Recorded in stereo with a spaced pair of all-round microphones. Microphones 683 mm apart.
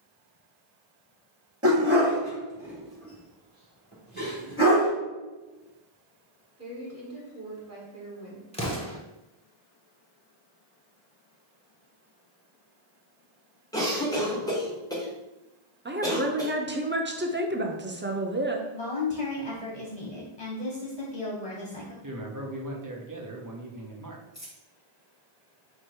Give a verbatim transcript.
Carried into port by fair wind. I have really had too much to think about to settle it. Voluntary effort is needed, and this is the field where the cycle... You remember, we went there together one evening in March.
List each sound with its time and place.
1.6 s a dog barking: 20° right (ahead or behind), 1.3 m; by 4.9 s 20° left (ahead or behind), 2 m
6.6 s a woman speaking: 20° right (ahead or behind), 1.2 m
8.5 s an explosion: 10° left (ahead or behind), 0.8 m
13.7 s a cough: 5° left (ahead or behind), 1.4 m
15.8 s a woman speaking: 20° right (ahead or behind), 0.5 m
18.7 s a woman speaking: 50° left (ahead or behind), 1.2 m
22.0 s a man speaking: 30° right (ahead or behind), 0.8 m
24.3 s a dropped coin: 25° left (ahead or behind), 1.2 m